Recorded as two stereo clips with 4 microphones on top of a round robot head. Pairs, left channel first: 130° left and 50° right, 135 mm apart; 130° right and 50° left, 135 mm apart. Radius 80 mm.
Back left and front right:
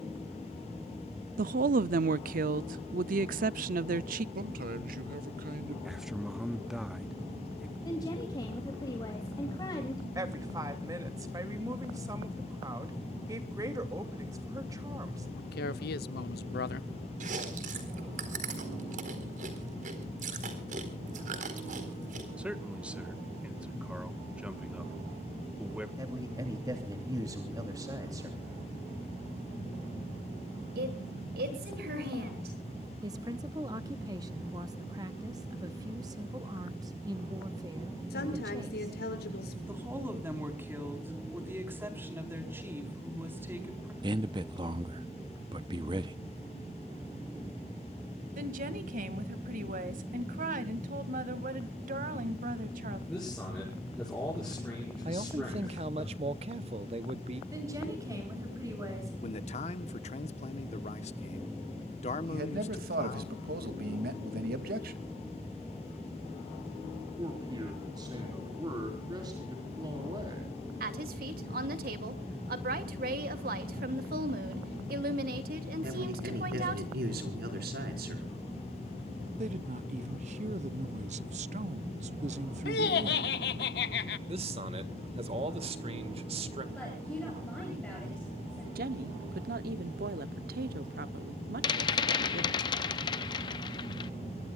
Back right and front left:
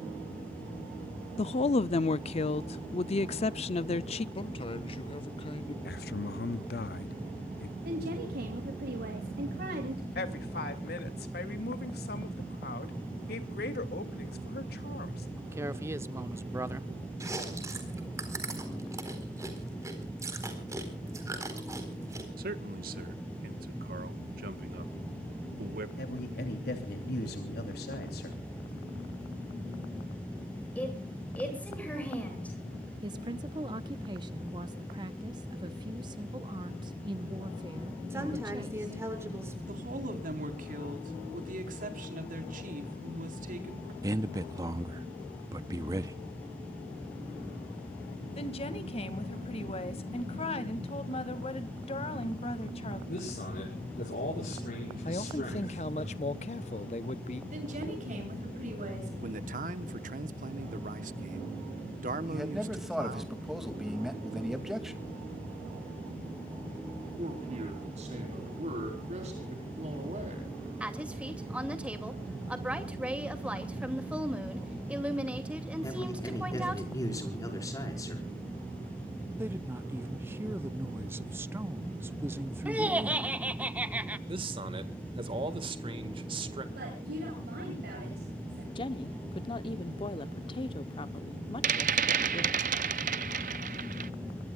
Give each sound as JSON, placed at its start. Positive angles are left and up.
{"t": 1.4, "sound": "a woman speaking", "azimuth_deg": -80, "distance_m": 0.5}
{"t": 4.3, "sound": "a man speaking", "azimuth_deg": -75, "distance_m": 1.4}
{"t": 5.8, "sound": "a man speaking", "azimuth_deg": -140, "distance_m": 0.5}
{"t": 7.8, "sound": "a woman speaking", "azimuth_deg": 65, "distance_m": 3.0}
{"t": 10.2, "sound": "a woman speaking", "azimuth_deg": -120, "distance_m": 2.5}
{"t": 15.4, "sound": "a man speaking", "azimuth_deg": 125, "distance_m": 0.9}
{"t": 17.2, "sound": "chewing", "azimuth_deg": -15, "distance_m": 4.0}
{"t": 22.4, "sound": "a man speaking", "azimuth_deg": 30, "distance_m": 1.7}
{"t": 26.0, "sound": "a man speaking", "azimuth_deg": -120, "distance_m": 2.5}
{"t": 30.8, "sound": "a woman speaking", "azimuth_deg": -50, "distance_m": 8.5}
{"t": 33.0, "sound": "a woman speaking", "azimuth_deg": 5, "distance_m": 0.7}
{"t": 38.1, "sound": "a woman speaking", "azimuth_deg": 125, "distance_m": 6.5}
{"t": 39.7, "sound": "a woman speaking", "azimuth_deg": 25, "distance_m": 4.0}
{"t": 44.0, "sound": "a man speaking", "azimuth_deg": -5, "distance_m": 0.7}
{"t": 48.4, "sound": "a woman speaking", "azimuth_deg": -80, "distance_m": 2.0}
{"t": 53.1, "sound": "a man speaking", "azimuth_deg": -150, "distance_m": 6.0}
{"t": 55.0, "sound": "a man speaking", "azimuth_deg": -95, "distance_m": 0.7}
{"t": 57.5, "sound": "a woman speaking", "azimuth_deg": 15, "distance_m": 8.5}
{"t": 59.2, "sound": "a man speaking", "azimuth_deg": 85, "distance_m": 1.1}
{"t": 62.2, "sound": "a man speaking", "azimuth_deg": -35, "distance_m": 2.5}
{"t": 67.2, "sound": "a man speaking", "azimuth_deg": 10, "distance_m": 4.5}
{"t": 70.8, "sound": "a woman speaking", "azimuth_deg": -30, "distance_m": 2.5}
{"t": 75.8, "sound": "a man speaking", "azimuth_deg": -60, "distance_m": 5.0}
{"t": 79.4, "sound": "a woman speaking", "azimuth_deg": -20, "distance_m": 0.6}
{"t": 82.7, "sound": "laughter", "azimuth_deg": 130, "distance_m": 1.2}
{"t": 84.3, "sound": "a man speaking", "azimuth_deg": -5, "distance_m": 1.7}
{"t": 86.8, "sound": "a woman speaking", "azimuth_deg": 45, "distance_m": 10.0}
{"t": 88.8, "sound": "a woman speaking", "azimuth_deg": -70, "distance_m": 0.9}
{"t": 91.6, "sound": "a rattle", "azimuth_deg": 75, "distance_m": 0.6}